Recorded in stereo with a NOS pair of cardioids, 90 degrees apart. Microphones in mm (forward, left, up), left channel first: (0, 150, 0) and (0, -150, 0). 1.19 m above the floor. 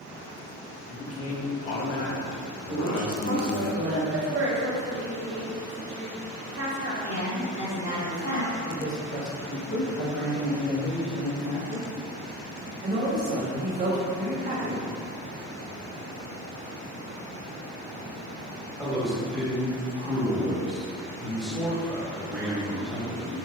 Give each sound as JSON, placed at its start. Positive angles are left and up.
{"t": 0.9, "sound": "a man speaking", "azimuth_deg": 50, "distance_m": 0.8}
{"t": 2.7, "sound": "a woman speaking", "azimuth_deg": -50, "distance_m": 1.5}
{"t": 4.1, "sound": "a woman speaking", "azimuth_deg": -45, "distance_m": 0.9}
{"t": 7.0, "sound": "a woman speaking", "azimuth_deg": 40, "distance_m": 1.3}
{"t": 8.7, "sound": "a man speaking", "azimuth_deg": 45, "distance_m": 1.3}
{"t": 12.8, "sound": "a man speaking", "azimuth_deg": -30, "distance_m": 1.0}
{"t": 18.8, "sound": "a man speaking", "azimuth_deg": 0, "distance_m": 1.8}